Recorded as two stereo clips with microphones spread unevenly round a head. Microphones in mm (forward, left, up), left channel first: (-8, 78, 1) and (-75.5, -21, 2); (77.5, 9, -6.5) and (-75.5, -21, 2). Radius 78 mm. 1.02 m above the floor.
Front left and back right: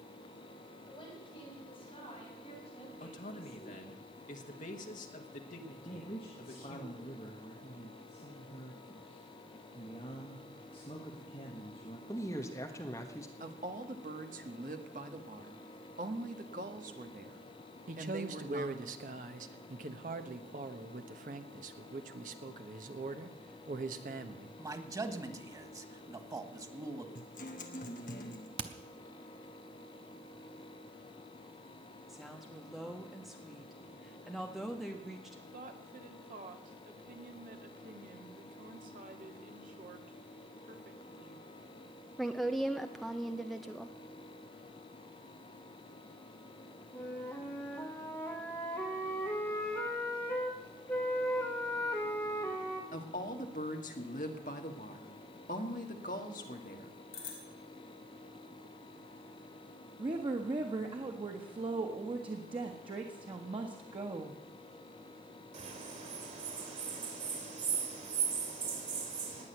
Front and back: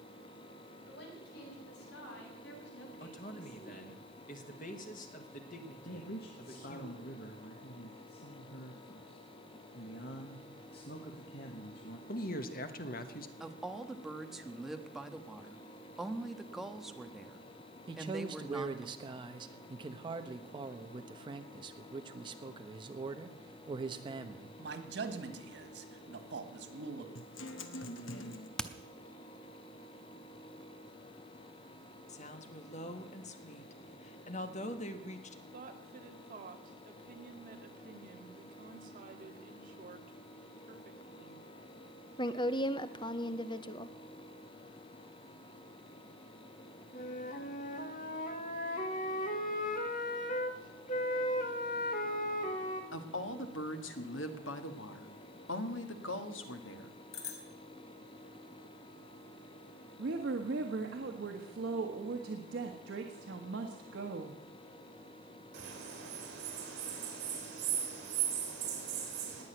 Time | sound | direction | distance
0.9 | a woman speaking | 10° right | 5.5 m
3.0 | a man speaking | 45° left | 1.5 m
5.8 | a man speaking | 5° left | 1.5 m
12.1 | a man speaking | 15° right | 1.2 m
13.4 | a woman speaking | 80° right | 1.3 m
17.9 | a man speaking | 105° right | 1.2 m
24.6 | a man speaking | 175° left | 1.9 m
27.1 | a guitar | 15° left | 1.1 m
28.6 | hammering | 75° right | 0.7 m
32.1 | a woman speaking | 35° right | 1.2 m
35.5 | a woman speaking | 130° right | 2 m
42.2 | a woman speaking | 35° right | 0.7 m
46.9 | a flute | 20° right | 1.5 m
52.9 | a woman speaking | 15° left | 1.6 m
57.1 | a bicycle bell | 15° left | 2.5 m
60.0 | a woman speaking | 170° right | 1.4 m
65.5 | a bird | 150° right | 4 m